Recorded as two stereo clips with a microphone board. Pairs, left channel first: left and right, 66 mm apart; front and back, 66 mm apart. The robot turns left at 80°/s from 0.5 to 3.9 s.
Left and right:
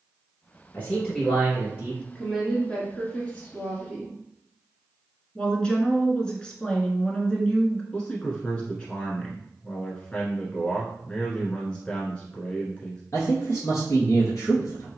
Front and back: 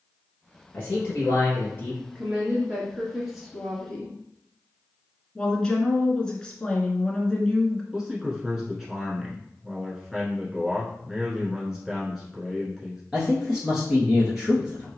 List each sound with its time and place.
0.7 s a man speaking: 50° left, 2 m; by 2.0 s 50° right, 2 m
2.1 s a woman speaking: 160° right, 1.7 m; by 4.1 s 60° left, 1.7 m
5.3 s a woman speaking: 50° left, 1.1 m
7.9 s a man speaking: 110° left, 1.2 m
13.1 s a man speaking: 95° left, 1.7 m